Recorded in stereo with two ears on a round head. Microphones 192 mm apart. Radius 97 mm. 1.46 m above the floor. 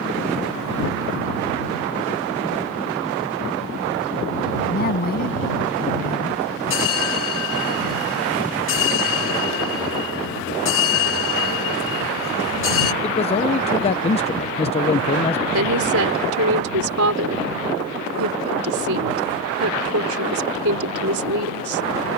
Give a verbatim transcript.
It was only through that instrument Mister Lincoln was... Then he said, turning to his father, "You have been deceived. That portrait was painted to mislead us.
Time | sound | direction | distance
4.7 | a woman speaking | 50° left (ahead or behind) | ?
6.7 | a bell | 70° left (ahead or behind) | ?
13.0 | a man speaking | 30° left (ahead or behind) | ?
15.5 | a woman speaking | 70° right (ahead or behind) | ?